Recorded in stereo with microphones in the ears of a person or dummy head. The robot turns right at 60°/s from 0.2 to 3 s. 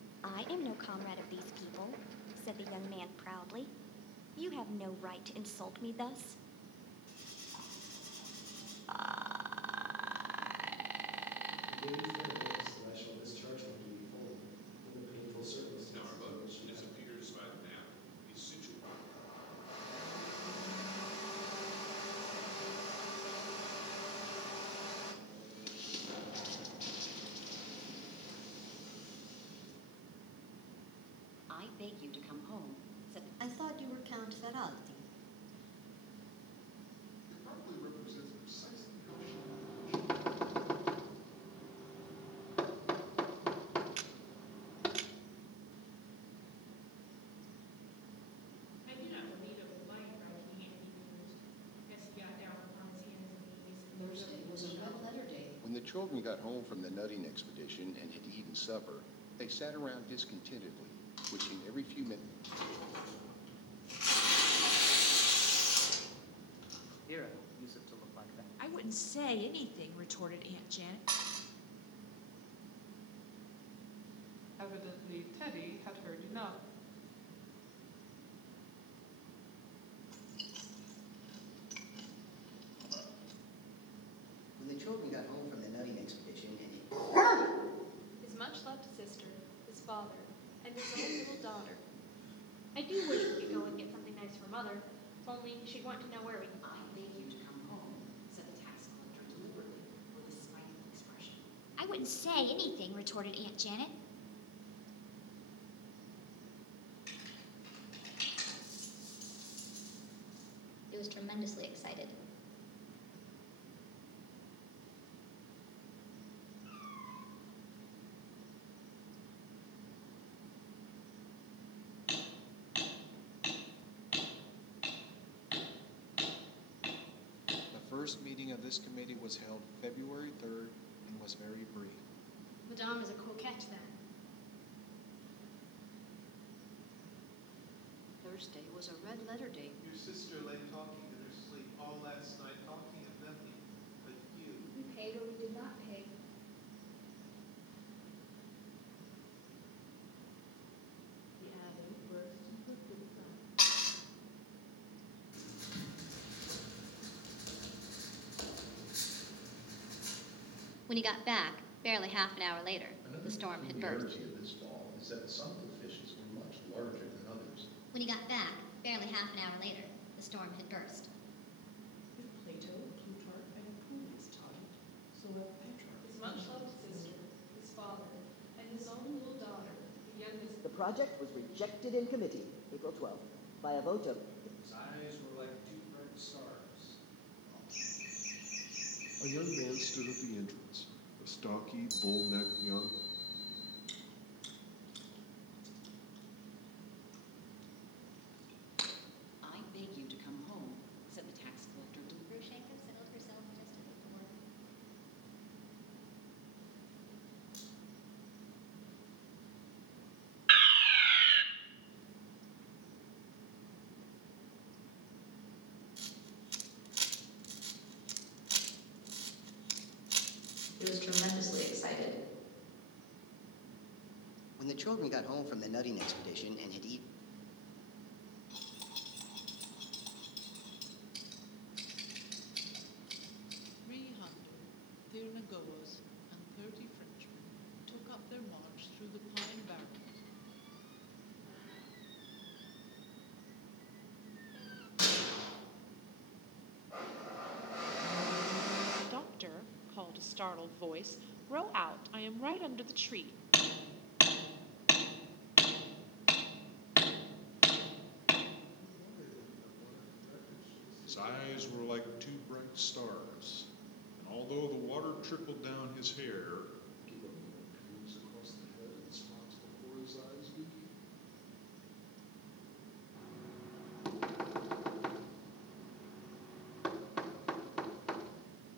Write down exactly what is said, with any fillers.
I am no comrade of these people, said the young man proudly. You have no right to insult me thus. I beg you to come home. I thought you were Count Ferralti. It probably represents precisely how she... I do not believe it was like writing any news, as he got down on his hands and knees. Thursday was a red letter day. When the children got home from the nutting expedition and had eaten supper, they sat around discontentedly, wishing every few minutes. Vera, use it to look like that. I wouldn't say anything, retorted Aunt Janet. Evidently, Teddy had heard enough. When the children got home from the nutting expedition, and he... his much-loved sister, his father, and his own little daughter. I do wish we could go and get something nice for Mother, only she'd want to know where we can. I beg you to come home, said the tax collector deliberately, with a spiteful expression. I wouldn't say anything, retorted Aunt Janet. He was tremendously excited. The first meeting of this committee was held February third and was very brief. Madame is a coquette, then. Thursday was a red letter day. Your sister lay talking in her sleep all last night, talking of nothing but you. We paid or we did not pay. The avenue burst into a good sun. When he got back, barely half an hour later, Another the storm had burst. Of this doll is that some of the fishes were much larger than others. When he got back, barely half an hour later, the storm had burst. If Plato, Plutarch, and Apuleius taught it, so have Petrarch. His much-loved sister, his father, and his own little daughter, the youngest... The project was rejected in committee, April twelfth, by a vote of... His eyes were like two bright stars. A young man stood at the entrance, a stocky, bull-necked young... I beg you to come home, said the tax collector. Grushenka settled herself just a bit more. He was tremendously excited. When the children got home from the nutting expedition and had eaten... Three hundred Thirnagoas and thirty Frenchmen took up their march through the pine barrens. Doctor, called a startled voice, row out, I am right under the tree. His eyes were like two bright stars, and although the water trickled down his hair, he looked more pins across the head and spots before his eyes beat.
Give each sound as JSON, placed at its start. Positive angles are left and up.
{"t": 0.2, "sound": "a woman speaking", "azimuth_deg": 15, "distance_m": 0.6}
{"t": 7.1, "sound": "cutlery clinking", "side_deg": 50, "distance_m": 2.0}
{"t": 8.9, "sound": "a rattle", "side_deg": -10, "distance_m": 0.9}
{"t": 11.7, "sound": "a man speaking", "side_deg": 35, "distance_m": 7.5}
{"t": 15.9, "sound": "a man speaking", "side_deg": 60, "distance_m": 7.0}
{"t": 18.8, "sound": "a blender", "side_deg": 30, "distance_m": 1.7}
{"t": 25.2, "sound": "an explosion", "side_deg": 35, "distance_m": 2.5}
{"t": 31.5, "sound": "a woman speaking", "side_deg": -5, "distance_m": 1.7}
{"t": 33.4, "sound": "a woman speaking", "side_deg": -30, "distance_m": 1.1}
{"t": 37.3, "sound": "a man speaking", "side_deg": 40, "distance_m": 4.0}
{"t": 39.1, "sound": "knocking", "side_deg": 5, "distance_m": 1.2}
{"t": 44.0, "sound": "a camera shutter", "side_deg": -35, "distance_m": 0.5}
{"t": 48.9, "sound": "a woman speaking", "side_deg": 65, "distance_m": 5.5}
{"t": 54.0, "sound": "a woman speaking", "side_deg": 35, "distance_m": 3.5}
{"t": 55.6, "sound": "a man speaking", "side_deg": 5, "distance_m": 0.8}
{"t": 61.2, "sound": "tearing paper", "side_deg": 80, "distance_m": 3.0}
{"t": 67.1, "sound": "a man speaking", "side_deg": 15, "distance_m": 1.3}
{"t": 68.6, "sound": "a woman speaking", "side_deg": 65, "distance_m": 0.7}
{"t": 71.1, "sound": "dishes clattering", "side_deg": -20, "distance_m": 1.4}
{"t": 74.6, "sound": "a woman speaking", "side_deg": -10, "distance_m": 1.9}
{"t": 80.0, "sound": "chewing", "side_deg": 5, "distance_m": 2.5}
{"t": 84.6, "sound": "a man speaking", "side_deg": 60, "distance_m": 2.5}
{"t": 86.9, "sound": "a dog barking", "side_deg": 25, "distance_m": 2.0}
{"t": 88.2, "sound": "a woman speaking", "side_deg": 10, "distance_m": 1.9}
{"t": 90.8, "sound": "a gasp", "side_deg": 55, "distance_m": 8.0}
{"t": 92.8, "sound": "a woman speaking", "side_deg": 5, "distance_m": 1.6}
{"t": 96.6, "sound": "a woman speaking", "side_deg": 75, "distance_m": 7.0}
{"t": 101.8, "sound": "a woman speaking", "side_deg": 75, "distance_m": 0.9}
{"t": 107.1, "sound": "writing", "side_deg": 50, "distance_m": 5.0}
{"t": 108.6, "sound": "a rattle", "side_deg": 75, "distance_m": 4.0}
{"t": 110.9, "sound": "a woman speaking", "side_deg": 20, "distance_m": 2.5}
{"t": 116.7, "sound": "a cat meowing", "side_deg": 10, "distance_m": 6.0}
{"t": 122.1, "sound": "hammering", "side_deg": 10, "distance_m": 5.0}
{"t": 127.7, "sound": "a man speaking", "side_deg": 25, "distance_m": 0.8}
{"t": 132.7, "sound": "a woman speaking", "side_deg": 65, "distance_m": 2.5}
{"t": 138.2, "sound": "a woman speaking", "side_deg": 0, "distance_m": 1.0}
{"t": 139.8, "sound": "a man speaking", "side_deg": 25, "distance_m": 5.0}
{"t": 144.7, "sound": "a woman speaking", "side_deg": -10, "distance_m": 3.0}
{"t": 151.4, "sound": "a woman speaking", "side_deg": 70, "distance_m": 1.0}
{"t": 153.6, "sound": "dishes clattering", "side_deg": 40, "distance_m": 2.5}
{"t": 155.3, "sound": "writing", "side_deg": 50, "distance_m": 4.0}
{"t": 160.9, "sound": "a woman speaking", "side_deg": -10, "distance_m": 0.9}
{"t": 163.0, "sound": "a man speaking", "side_deg": 0, "distance_m": 7.0}
{"t": 167.9, "sound": "a woman speaking", "side_deg": 50, "distance_m": 2.0}
{"t": 172.2, "sound": "a woman speaking", "side_deg": 50, "distance_m": 3.0}
{"t": 176.0, "sound": "a woman speaking", "side_deg": 15, "distance_m": 5.5}
{"t": 180.6, "sound": "a man speaking", "side_deg": 30, "distance_m": 0.6}
{"t": 184.6, "sound": "a man speaking", "side_deg": 30, "distance_m": 4.5}
{"t": 187.7, "sound": "laughter", "side_deg": 50, "distance_m": 4.0}
{"t": 189.2, "sound": "a man speaking", "side_deg": 50, "distance_m": 0.8}
{"t": 191.9, "sound": "a chime", "side_deg": 55, "distance_m": 2.5}
{"t": 193.9, "sound": "chewing", "side_deg": 35, "distance_m": 1.8}
{"t": 199.4, "sound": "a woman speaking", "side_deg": 35, "distance_m": 2.0}
{"t": 202.3, "sound": "a woman speaking", "side_deg": 35, "distance_m": 3.5}
{"t": 207.5, "sound": "a crack", "side_deg": 35, "distance_m": 4.5}
{"t": 210.5, "sound": "a fire alarm", "side_deg": -40, "distance_m": 0.9}
{"t": 216.0, "sound": "a camera shutter", "side_deg": -25, "distance_m": 0.8}
{"t": 220.8, "sound": "a woman speaking", "side_deg": 60, "distance_m": 6.0}
{"t": 224.6, "sound": "a man speaking", "side_deg": 80, "distance_m": 0.8}
{"t": 226.0, "sound": "a door slam", "side_deg": 45, "distance_m": 3.5}
{"t": 228.5, "sound": "cutlery clinking", "side_deg": 35, "distance_m": 2.5}
{"t": 231.1, "sound": "scissors", "side_deg": -5, "distance_m": 2.5}
{"t": 233.8, "sound": "a woman speaking", "side_deg": 50, "distance_m": 1.1}
{"t": 239.4, "sound": "a squeak", "side_deg": -5, "distance_m": 1.5}
{"t": 245.0, "sound": "a gunshot", "side_deg": 75, "distance_m": 5.5}
{"t": 246.9, "sound": "a blender", "side_deg": 10, "distance_m": 6.5}
{"t": 249.1, "sound": "a woman speaking", "side_deg": -15, "distance_m": 0.5}
{"t": 253.5, "sound": "hammering", "side_deg": 15, "distance_m": 1.6}
{"t": 258.8, "sound": "a man speaking", "side_deg": 45, "distance_m": 1.1}
{"t": 261.0, "sound": "a man speaking", "side_deg": 50, "distance_m": 1.3}
{"t": 266.9, "sound": "a man speaking", "side_deg": 0, "distance_m": 5.5}
{"t": 273.1, "sound": "knocking", "side_deg": 5, "distance_m": 1.1}